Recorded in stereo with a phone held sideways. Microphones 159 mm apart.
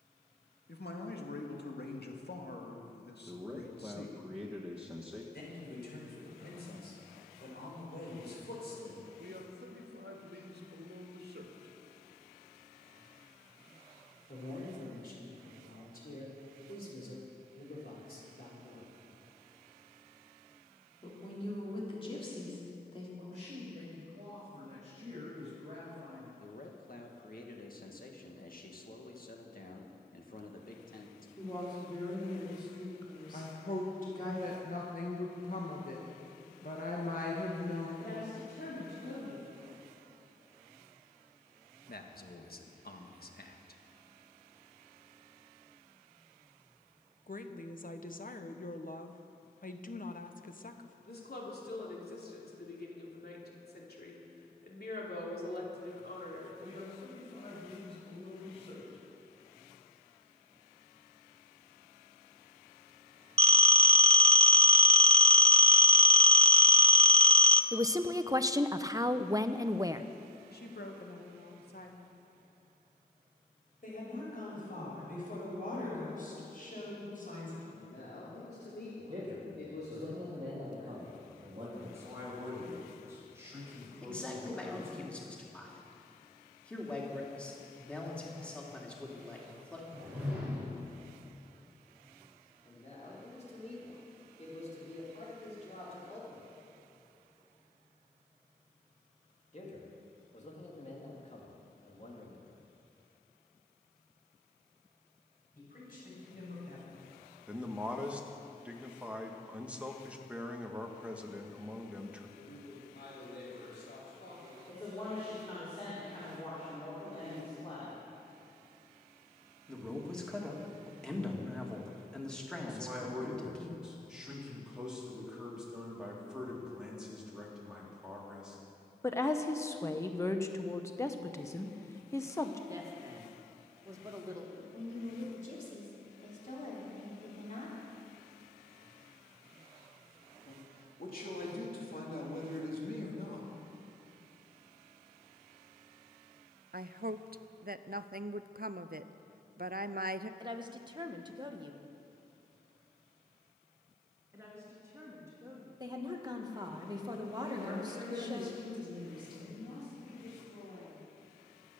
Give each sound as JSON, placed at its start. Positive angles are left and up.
{"t": 0.7, "sound": "a man speaking", "side_deg": 80, "distance_m": 1.9}
{"t": 3.3, "sound": "a man speaking", "side_deg": -5, "distance_m": 1.4}
{"t": 5.3, "sound": "a man speaking", "side_deg": 80, "distance_m": 5.0}
{"t": 9.2, "sound": "a man speaking", "side_deg": -80, "distance_m": 2.0}
{"t": 14.3, "sound": "a man speaking", "side_deg": 65, "distance_m": 4.0}
{"t": 21.0, "sound": "a woman speaking", "side_deg": 30, "distance_m": 4.0}
{"t": 23.2, "sound": "a man speaking", "side_deg": -45, "distance_m": 5.5}
{"t": 26.4, "sound": "a man speaking", "side_deg": 60, "distance_m": 2.0}
{"t": 31.4, "sound": "a woman speaking", "side_deg": 30, "distance_m": 4.5}
{"t": 33.3, "sound": "a woman speaking", "side_deg": 55, "distance_m": 1.6}
{"t": 38.0, "sound": "a woman speaking", "side_deg": 85, "distance_m": 3.5}
{"t": 41.9, "sound": "a man speaking", "side_deg": 65, "distance_m": 1.5}
{"t": 47.3, "sound": "a woman speaking", "side_deg": 55, "distance_m": 1.0}
{"t": 51.1, "sound": "a woman speaking", "side_deg": 70, "distance_m": 3.0}
{"t": 56.6, "sound": "a man speaking", "side_deg": 35, "distance_m": 6.0}
{"t": 63.4, "sound": "a phone ringing", "side_deg": -35, "distance_m": 0.5}
{"t": 67.7, "sound": "a woman speaking", "side_deg": -20, "distance_m": 0.7}
{"t": 70.5, "sound": "a woman speaking", "side_deg": 75, "distance_m": 1.7}
{"t": 73.8, "sound": "a woman speaking", "side_deg": 55, "distance_m": 6.0}
{"t": 77.7, "sound": "a man speaking", "side_deg": 80, "distance_m": 3.0}
{"t": 79.1, "sound": "a man speaking", "side_deg": -35, "distance_m": 3.0}
{"t": 81.9, "sound": "a man speaking", "side_deg": -15, "distance_m": 6.5}
{"t": 84.0, "sound": "a man speaking", "side_deg": 10, "distance_m": 2.5}
{"t": 89.9, "sound": "a whoosh", "side_deg": -10, "distance_m": 4.5}
{"t": 92.7, "sound": "a man speaking", "side_deg": 45, "distance_m": 4.5}
{"t": 99.5, "sound": "a man speaking", "side_deg": 45, "distance_m": 3.0}
{"t": 105.5, "sound": "a man speaking", "side_deg": 60, "distance_m": 7.5}
{"t": 107.5, "sound": "a man speaking", "side_deg": -10, "distance_m": 1.5}
{"t": 112.4, "sound": "a man speaking", "side_deg": 85, "distance_m": 5.0}
{"t": 114.7, "sound": "a woman speaking", "side_deg": 35, "distance_m": 4.5}
{"t": 119.7, "sound": "a man speaking", "side_deg": 5, "distance_m": 2.5}
{"t": 122.7, "sound": "a man speaking", "side_deg": -5, "distance_m": 4.0}
{"t": 129.0, "sound": "a woman speaking", "side_deg": 15, "distance_m": 1.1}
{"t": 132.7, "sound": "a woman speaking", "side_deg": -20, "distance_m": 2.0}
{"t": 134.6, "sound": "a woman speaking", "side_deg": 50, "distance_m": 4.0}
{"t": 140.4, "sound": "a man speaking", "side_deg": 60, "distance_m": 3.0}
{"t": 146.7, "sound": "a woman speaking", "side_deg": -65, "distance_m": 0.6}
{"t": 150.4, "sound": "a woman speaking", "side_deg": -30, "distance_m": 1.3}
{"t": 154.3, "sound": "a woman speaking", "side_deg": -15, "distance_m": 3.0}
{"t": 155.8, "sound": "a woman speaking", "side_deg": -25, "distance_m": 1.9}
{"t": 157.5, "sound": "a woman speaking", "side_deg": -30, "distance_m": 7.0}
{"t": 159.4, "sound": "a woman speaking", "side_deg": 40, "distance_m": 4.5}